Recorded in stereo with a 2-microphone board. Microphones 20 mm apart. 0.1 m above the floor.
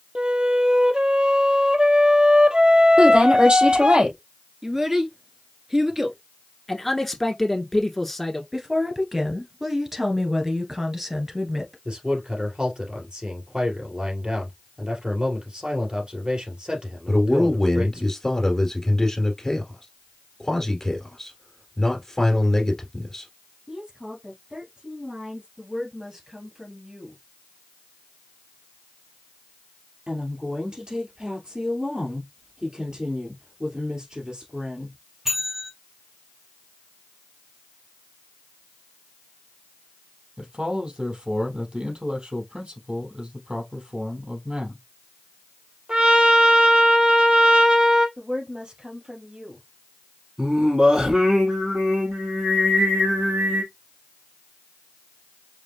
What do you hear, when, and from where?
0.1 s a flute: 50° right (ahead or behind), 0.6 m
3.0 s a woman speaking: 60° right (ahead or behind), 3 m
4.6 s a child speaking: 25° right (ahead or behind), 1.2 m
6.7 s a man speaking: 5° left (ahead or behind), 1.3 m
8.5 s a woman speaking: 15° right (ahead or behind), 1.4 m
11.8 s a man speaking: 55° right (ahead or behind), 2.5 m
17.1 s a man speaking: 20° left (ahead or behind), 1.9 m
23.7 s a woman speaking: 40° right (ahead or behind), 2.5 m
25.6 s a woman speaking: 35° right (ahead or behind), 2 m
30.1 s a woman speaking: 50° right (ahead or behind), 1.8 m
35.2 s a bell: 25° right (ahead or behind), 1.1 m
40.4 s a man speaking: 65° right (ahead or behind), 3.5 m
45.9 s a trumpet: 60° right (ahead or behind), 2.5 m
48.2 s a woman speaking: 50° right (ahead or behind), 2.5 m
50.4 s singing: 55° right (ahead or behind), 3.5 m